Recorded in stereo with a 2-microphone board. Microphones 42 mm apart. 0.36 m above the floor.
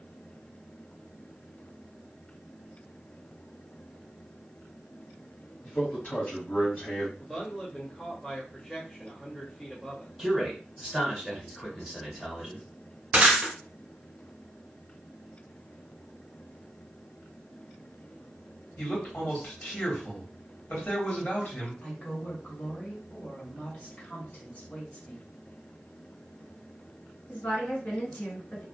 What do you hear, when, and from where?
5.6 s a man speaking: 35° left (ahead or behind), 1.5 m
7.2 s a man speaking: centre (ahead or behind), 1.1 m
10.2 s a man speaking: 5° right (ahead or behind), 1.4 m
13.1 s breaking glass: 30° right (ahead or behind), 0.8 m
18.8 s a man speaking: 40° left (ahead or behind), 1.5 m
21.8 s a woman speaking: 35° left (ahead or behind), 1.2 m
27.3 s a woman speaking: 45° left (ahead or behind), 2.0 m